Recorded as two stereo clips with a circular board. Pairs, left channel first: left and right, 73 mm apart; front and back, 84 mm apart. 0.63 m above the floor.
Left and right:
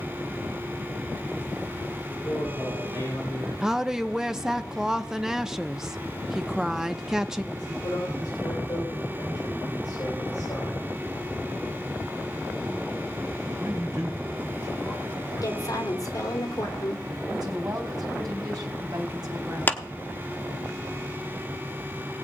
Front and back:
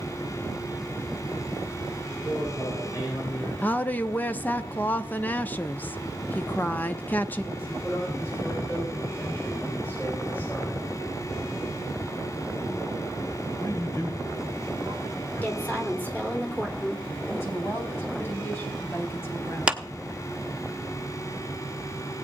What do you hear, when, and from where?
2.1 s a man speaking: 50° left, 5.5 m
3.6 s a woman speaking: 20° right, 0.6 m
7.5 s a man speaking: 65° left, 3.5 m
13.6 s a man speaking: 50° right, 4.5 m
15.4 s a woman speaking: 70° left, 2.5 m
17.3 s a woman speaking: 60° right, 3.5 m
19.7 s a clap: 115° left, 0.9 m